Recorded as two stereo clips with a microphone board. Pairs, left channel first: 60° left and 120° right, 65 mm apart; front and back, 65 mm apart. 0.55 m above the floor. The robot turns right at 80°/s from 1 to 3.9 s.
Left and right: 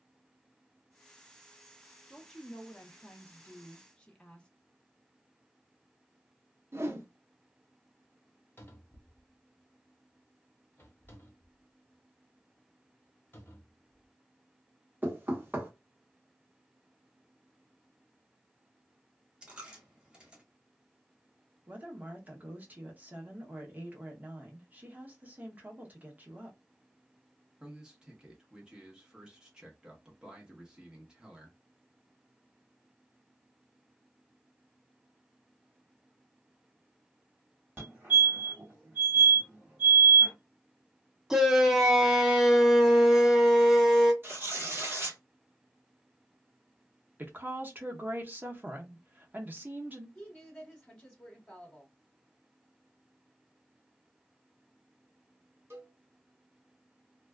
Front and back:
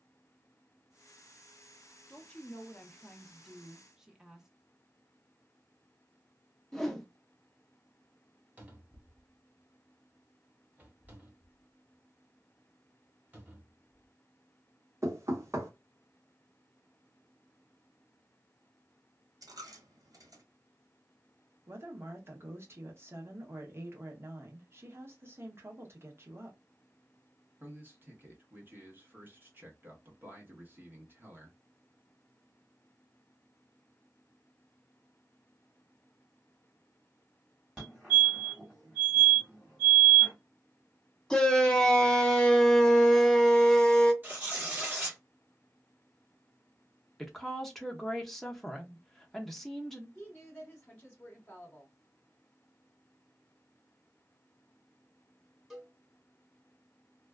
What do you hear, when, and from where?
2.1 s a woman speaking: 35° right, 0.6 m; by 4.5 s 110° left, 0.6 m
6.7 s a whoosh: 85° right, 0.6 m
8.6 s a cupboard door: 115° left, 0.9 m
15.0 s knocking: 170° right, 0.8 m
19.4 s a dropped coin: 165° left, 0.9 m
21.7 s a woman speaking: 170° right, 0.9 m
27.6 s a man speaking: 175° left, 1.0 m
37.8 s a fire alarm: 110° right, 1.9 m
41.3 s a shout: 60° right, 0.7 m
44.2 s tearing paper: 140° right, 1.1 m
47.2 s a woman speaking: 85° right, 0.7 m
50.1 s a woman speaking: 30° left, 1.2 m
55.7 s a cowbell: 95° right, 1.5 m